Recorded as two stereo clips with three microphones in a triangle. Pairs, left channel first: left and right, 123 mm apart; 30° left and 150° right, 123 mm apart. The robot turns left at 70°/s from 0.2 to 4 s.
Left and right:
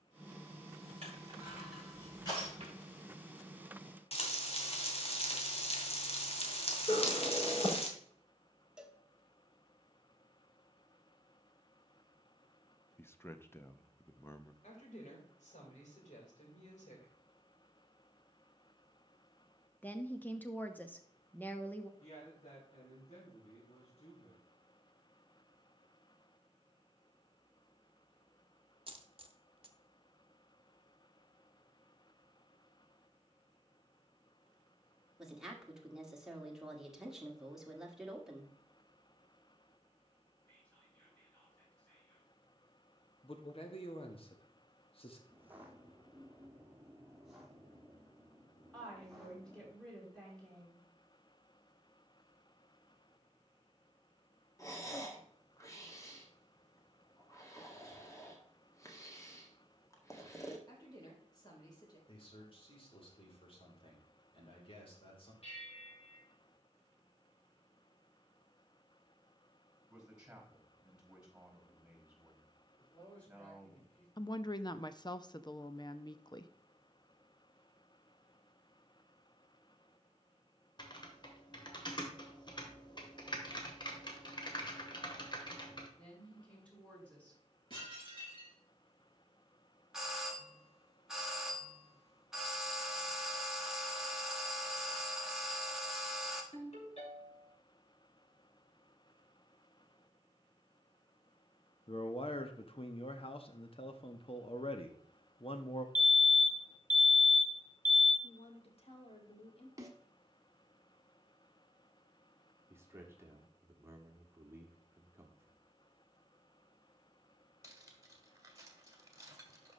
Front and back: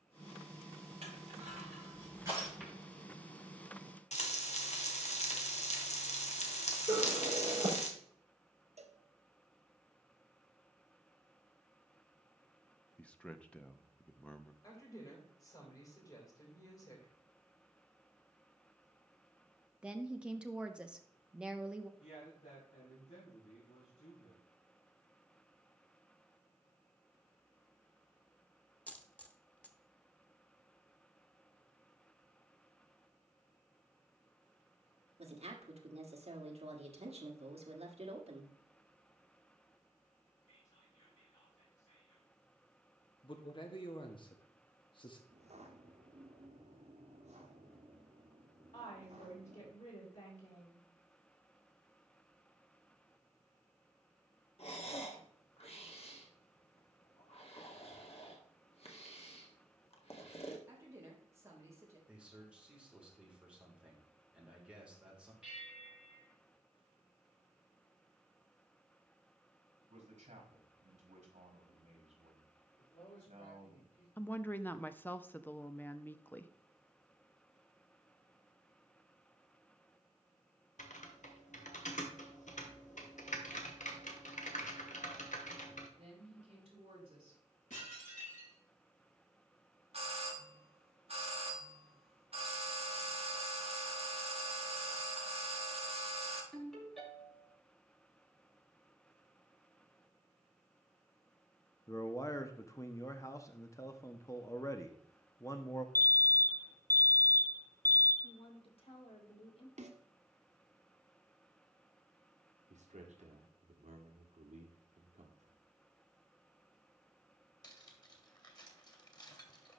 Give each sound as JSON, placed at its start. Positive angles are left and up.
{"t": 1.0, "sound": "crushing", "azimuth_deg": -125, "distance_m": 5.5}
{"t": 2.6, "sound": "a cupboard door", "azimuth_deg": -65, "distance_m": 3.0}
{"t": 4.1, "sound": "frying", "azimuth_deg": 55, "distance_m": 1.8}
{"t": 6.9, "sound": "a bird", "azimuth_deg": 150, "distance_m": 5.5}
{"t": 8.8, "sound": "a cowbell", "azimuth_deg": -175, "distance_m": 1.0}
{"t": 13.0, "sound": "a man speaking", "azimuth_deg": 90, "distance_m": 0.6}
{"t": 14.6, "sound": "a woman speaking", "azimuth_deg": 90, "distance_m": 4.0}
{"t": 19.8, "sound": "a woman speaking", "azimuth_deg": 140, "distance_m": 0.9}
{"t": 22.0, "sound": "a man speaking", "azimuth_deg": 55, "distance_m": 4.0}
{"t": 28.9, "sound": "a dropped coin", "azimuth_deg": -50, "distance_m": 1.0}
{"t": 35.2, "sound": "a woman speaking", "azimuth_deg": -175, "distance_m": 1.9}
{"t": 40.5, "sound": "whispering", "azimuth_deg": 10, "distance_m": 5.0}
{"t": 43.2, "sound": "a man speaking", "azimuth_deg": 65, "distance_m": 1.1}
{"t": 45.3, "sound": "footsteps", "azimuth_deg": -160, "distance_m": 1.6}
{"t": 48.7, "sound": "a woman speaking", "azimuth_deg": 5, "distance_m": 3.5}
{"t": 54.6, "sound": "breathing", "azimuth_deg": 30, "distance_m": 1.6}
{"t": 60.7, "sound": "a woman speaking", "azimuth_deg": 145, "distance_m": 3.5}
{"t": 62.1, "sound": "a man speaking", "azimuth_deg": 130, "distance_m": 3.0}
{"t": 65.4, "sound": "a bell", "azimuth_deg": 130, "distance_m": 4.5}
{"t": 69.9, "sound": "a man speaking", "azimuth_deg": -175, "distance_m": 4.5}
{"t": 72.8, "sound": "a man speaking", "azimuth_deg": 10, "distance_m": 3.5}
{"t": 74.2, "sound": "a woman speaking", "azimuth_deg": 90, "distance_m": 0.5}
{"t": 80.8, "sound": "typing on a keyboard", "azimuth_deg": 40, "distance_m": 1.5}
{"t": 86.0, "sound": "a woman speaking", "azimuth_deg": 170, "distance_m": 5.0}
{"t": 87.7, "sound": "dishes clattering", "azimuth_deg": 40, "distance_m": 5.5}
{"t": 89.9, "sound": "a doorbell", "azimuth_deg": -175, "distance_m": 1.8}
{"t": 96.5, "sound": "a ringtone", "azimuth_deg": 120, "distance_m": 4.0}
{"t": 101.9, "sound": "a man speaking", "azimuth_deg": 85, "distance_m": 0.8}
{"t": 106.0, "sound": "a fire alarm", "azimuth_deg": -150, "distance_m": 2.0}
{"t": 108.2, "sound": "a woman speaking", "azimuth_deg": 60, "distance_m": 1.9}
{"t": 109.8, "sound": "a snare drum", "azimuth_deg": -150, "distance_m": 1.3}
{"t": 112.7, "sound": "a man speaking", "azimuth_deg": -160, "distance_m": 1.4}
{"t": 117.6, "sound": "cutlery clinking", "azimuth_deg": -25, "distance_m": 1.6}